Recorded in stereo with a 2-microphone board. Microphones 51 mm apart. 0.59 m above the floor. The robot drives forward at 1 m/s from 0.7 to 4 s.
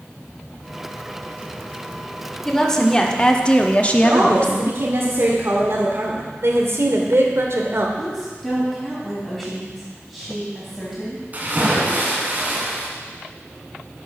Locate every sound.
2.5 s a woman speaking: 10° left (ahead or behind), 1.6 m; by 4.8 s 25° left (ahead or behind), 0.7 m
4.0 s a woman speaking: 60° right (ahead or behind), 1.4 m
6.4 s a woman speaking: 65° right (ahead or behind), 1.5 m
8.0 s a woman speaking: 5° left (ahead or behind), 4.5 m
11.3 s a splash: 35° right (ahead or behind), 2.5 m